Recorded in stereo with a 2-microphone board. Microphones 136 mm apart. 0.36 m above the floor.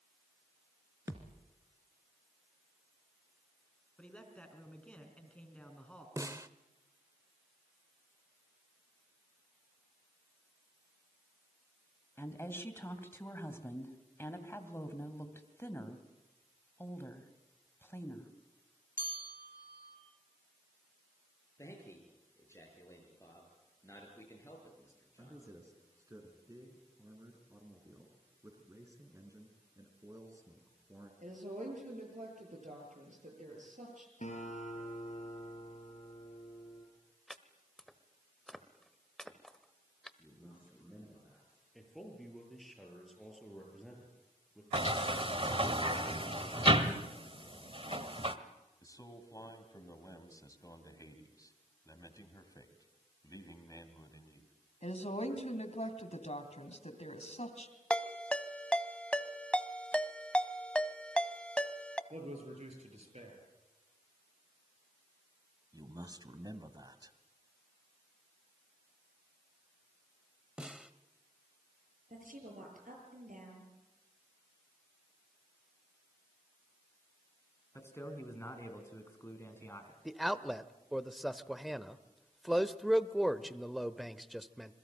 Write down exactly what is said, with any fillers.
But he left that room again and came down the hall. And as she talked to her husband, Anna Pavlovna looked thinner, older, plainer. Thank you, ejaculated Bob. Not if we can help it, Mister Johnson. Under this stood a big armored automobile with racing engine and oil smoke pouring. It is owing to the neglect of the doctrines that there is such... You must remember that. A full view of the shutter is also represented. With the soul flying from the lamps has gone to Hades, lamenting her fate, leaving manhood in you. It is owing to the neglect of the doctrines that there is such... Blood was reduced to despair. You must remember that. Bathsheba walked up and down. But still he was not able to exclude Antiochus. The outlet, or the Susquehanna, flows through a gorge in the low banks just mentioned.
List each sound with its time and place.
1.1 s a thud: 25° right (ahead or behind), 2.5 m
4.0 s a man speaking: 10° left (ahead or behind), 4.5 m
6.2 s a snare drum: 25° right (ahead or behind), 0.8 m
12.2 s a woman speaking: 20° left (ahead or behind), 2.5 m
19.0 s a bell: 80° left, 3.5 m
21.6 s a man speaking: 20° left (ahead or behind), 7 m
25.2 s a man speaking: 25° right (ahead or behind), 4 m
31.2 s a woman speaking: 65° right (ahead or behind), 8 m
34.2 s a guitar: 60° left (ahead or behind), 4 m
37.3 s chopping: 5° left (ahead or behind), 1.2 m
40.2 s a man speaking: 10° right (ahead or behind), 7 m
41.8 s a man speaking: 5° left (ahead or behind), 6.5 m
44.7 s a sliding door: 45° right (ahead or behind), 1.3 m
48.8 s a man speaking: 25° left (ahead or behind), 3 m
54.8 s a woman speaking: 55° left (ahead or behind), 2.5 m
57.9 s a ringtone: 10° left (ahead or behind), 0.9 m
62.1 s a man speaking: 55° right (ahead or behind), 7 m
65.7 s a man speaking: 30° right (ahead or behind), 1.8 m
70.6 s a snare drum: 10° right (ahead or behind), 1.0 m
72.1 s a woman speaking: 80° right, 7.5 m
77.8 s a man speaking: 20° left (ahead or behind), 4 m
80.0 s a man speaking: centre (ahead or behind), 0.9 m